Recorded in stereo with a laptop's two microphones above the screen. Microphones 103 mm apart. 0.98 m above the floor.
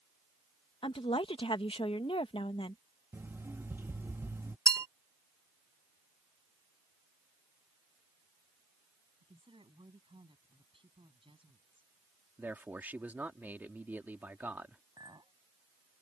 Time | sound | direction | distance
0.8 | a woman speaking | 60° left (ahead or behind) | ?
3.1 | an alarm clock | 25° right (ahead or behind) | ?
4.7 | a bell | 30° right (ahead or behind) | ?
9.2 | a woman speaking | 60° right (ahead or behind) | ?
12.4 | a man speaking | 15° right (ahead or behind) | ?
15.0 | a clink | 45° right (ahead or behind) | ?